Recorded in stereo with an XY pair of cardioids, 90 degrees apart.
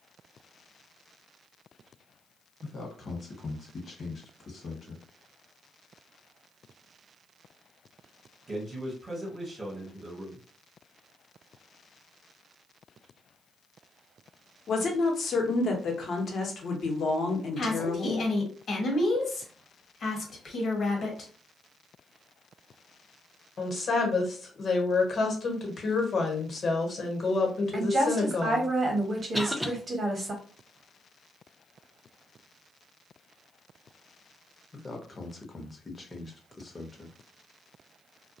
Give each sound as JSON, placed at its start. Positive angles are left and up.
{"t": 2.6, "sound": "a man speaking", "azimuth_deg": 45, "distance_m": 1.4}
{"t": 8.5, "sound": "a man speaking", "azimuth_deg": -45, "distance_m": 1.1}
{"t": 14.7, "sound": "a woman speaking", "azimuth_deg": 60, "distance_m": 1.0}
{"t": 17.6, "sound": "a woman speaking", "azimuth_deg": 55, "distance_m": 1.3}
{"t": 23.6, "sound": "a woman speaking", "azimuth_deg": 50, "distance_m": 1.2}
{"t": 27.7, "sound": "a woman speaking", "azimuth_deg": -40, "distance_m": 1.1}
{"t": 29.3, "sound": "a cough", "azimuth_deg": 0, "distance_m": 0.6}
{"t": 34.7, "sound": "a man speaking", "azimuth_deg": 25, "distance_m": 0.8}